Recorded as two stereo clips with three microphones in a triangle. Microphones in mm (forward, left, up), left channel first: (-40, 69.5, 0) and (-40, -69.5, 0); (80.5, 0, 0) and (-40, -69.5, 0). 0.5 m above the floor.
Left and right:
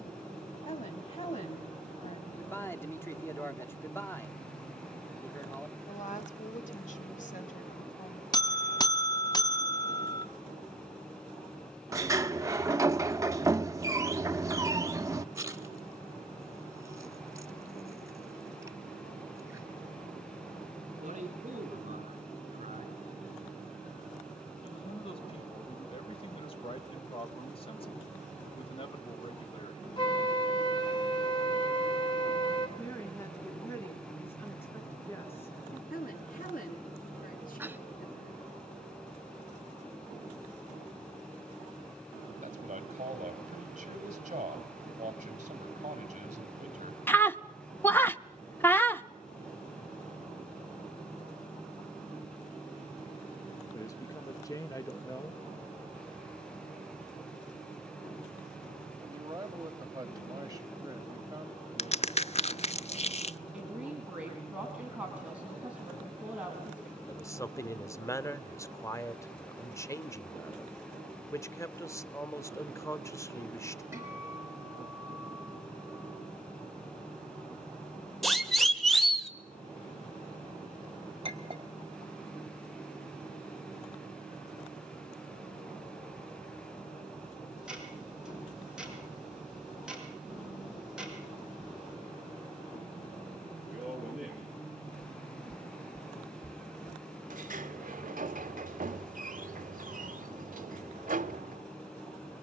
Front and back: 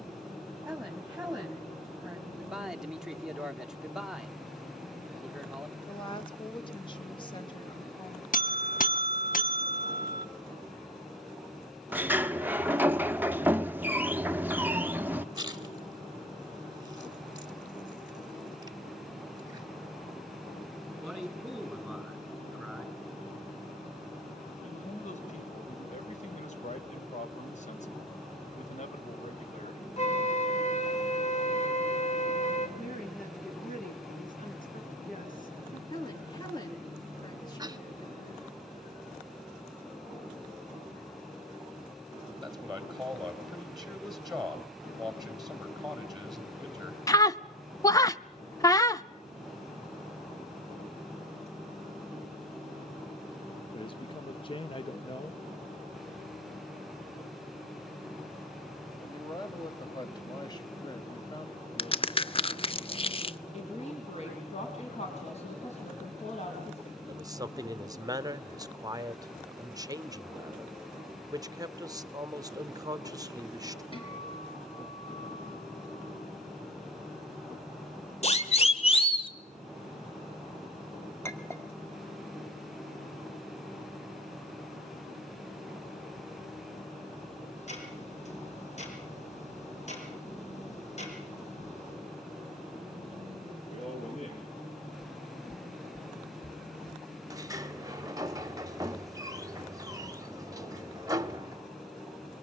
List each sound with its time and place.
0.7 s a woman speaking: 125° left, 3.5 m
2.4 s a man speaking: 130° left, 1.0 m
5.9 s a woman speaking: 80° left, 2.5 m
8.3 s a buzzer: 30° left, 1.0 m
11.9 s a sliding door: 95° right, 0.6 m
15.3 s a splash: 135° right, 1.4 m
21.0 s a man speaking: 55° right, 5.5 m
24.6 s a man speaking: 50° left, 3 m
30.0 s a flute: 45° left, 1.8 m
32.8 s a woman speaking: 15° left, 6 m
35.9 s a woman speaking: 90° left, 5.5 m
37.6 s a cough: 150° right, 1.1 m
42.4 s a man speaking: 60° right, 2.5 m
47.1 s a scream: 40° left, 0.7 m
53.7 s a man speaking: 40° left, 0.9 m
59.0 s a man speaking: 30° right, 2.5 m
61.8 s a crack: 65° left, 0.6 m
63.5 s a woman speaking: 10° right, 4.5 m
67.1 s a man speaking: 155° left, 1.0 m
73.9 s a guitar: 20° right, 7 m
78.2 s a siren: straight ahead, 2 m; by 79.3 s 5° left, 1.4 m
81.2 s a clink: 45° right, 1.9 m
87.6 s ticking: 5° right, 6 m
93.7 s a man speaking: 5° right, 9 m
95.0 s footsteps: 5° right, 2 m; by 97.0 s 20° right, 4 m
97.3 s a sliding door: 85° right, 0.7 m